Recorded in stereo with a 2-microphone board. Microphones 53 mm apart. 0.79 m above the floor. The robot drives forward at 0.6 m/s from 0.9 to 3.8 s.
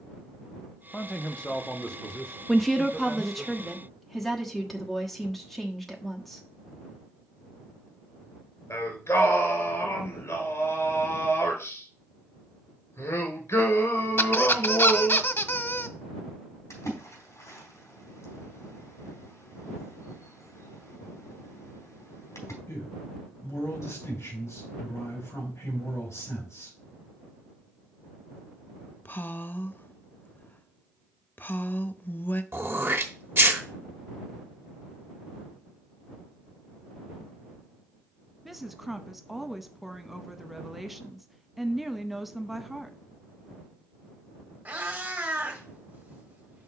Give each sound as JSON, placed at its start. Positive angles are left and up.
{"t": 0.9, "sound": "a man speaking", "side_deg": 25, "distance_m": 0.7}
{"t": 2.5, "sound": "a woman speaking", "side_deg": 0, "distance_m": 0.6}
{"t": 8.7, "sound": "singing", "side_deg": 60, "distance_m": 2.0}
{"t": 14.2, "sound": "a squeak", "side_deg": 50, "distance_m": 0.7}
{"t": 16.7, "sound": "a splash", "side_deg": 75, "distance_m": 3.5}
{"t": 22.7, "sound": "a man speaking", "side_deg": 65, "distance_m": 3.5}
{"t": 29.1, "sound": "a woman speaking", "side_deg": 40, "distance_m": 0.6}
{"t": 32.5, "sound": "throat clearing", "side_deg": -50, "distance_m": 1.2}
{"t": 38.5, "sound": "a woman speaking", "side_deg": 0, "distance_m": 0.7}
{"t": 44.6, "sound": "a cat meowing", "side_deg": -35, "distance_m": 2.0}